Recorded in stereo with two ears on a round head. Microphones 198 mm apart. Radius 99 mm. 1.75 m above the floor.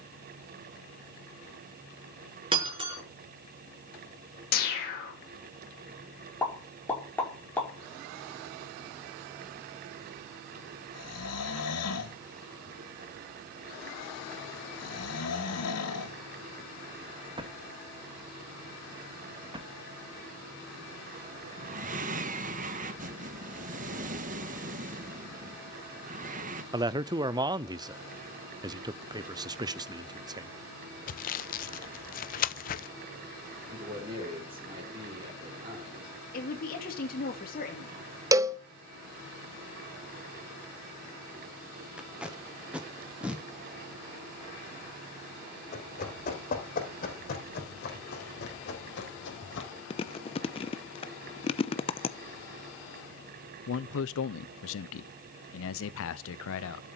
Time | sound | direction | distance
2.5 | breaking glass | 25° right (ahead or behind) | 7 m
4.5 | a whoosh | 45° left (ahead or behind) | 3.5 m
6.4 | a pop | 10° left (ahead or behind) | 5.5 m
10.9 | snoring | 80° left | 3 m
17.4 | a drawer | 25° right (ahead or behind) | 1.3 m
21.6 | breathing | 35° right (ahead or behind) | 1.1 m
26.7 | a man speaking | 20° right (ahead or behind) | 0.5 m
31.1 | sawing | 40° left (ahead or behind) | 0.7 m
33.7 | a man speaking | 25° right (ahead or behind) | 5.5 m
36.3 | a woman speaking | 45° left (ahead or behind) | 3 m
38.3 | a cowbell | 15° right (ahead or behind) | 0.6 m
42.0 | tape being pulled | 5° right (ahead or behind) | 1.3 m
45.7 | running footsteps | 35° left (ahead or behind) | 5 m
49.9 | chewing | 25° left (ahead or behind) | 0.7 m
53.7 | a man speaking | 65° left (ahead or behind) | 0.7 m